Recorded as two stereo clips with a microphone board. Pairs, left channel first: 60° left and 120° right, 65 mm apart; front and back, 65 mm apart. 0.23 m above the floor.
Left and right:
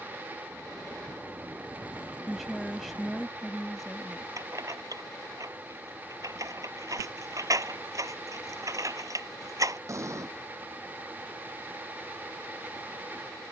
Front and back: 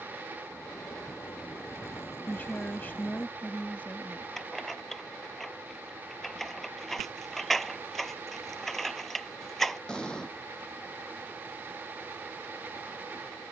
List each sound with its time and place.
0.5 s a zipper: 50° right
2.3 s a woman speaking: 25° right
4.4 s keys jangling: 85° right
9.9 s an explosion: 75° right